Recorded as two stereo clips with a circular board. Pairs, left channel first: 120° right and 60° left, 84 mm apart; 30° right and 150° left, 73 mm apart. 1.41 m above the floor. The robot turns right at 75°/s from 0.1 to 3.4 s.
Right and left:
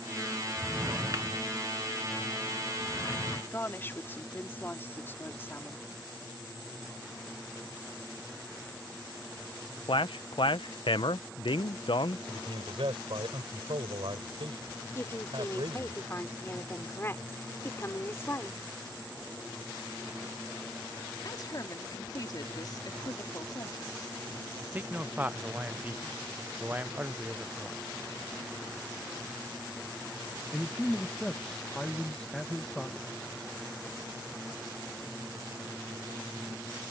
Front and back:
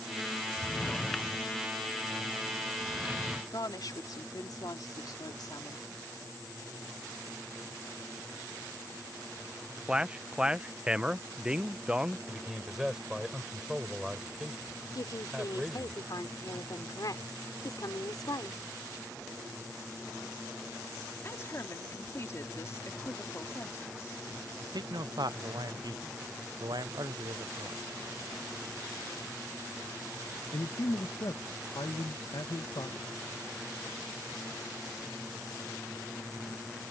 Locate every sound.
0.6 s a drawer: 15° left; by 3.4 s 135° right
3.5 s a woman speaking: 55° right
9.9 s a man speaking: 135° right
12.3 s a man speaking: 65° left
14.9 s a woman speaking: 60° right
21.2 s a woman speaking: 80° right
24.7 s a man speaking: 130° left
30.5 s a man speaking: 40° right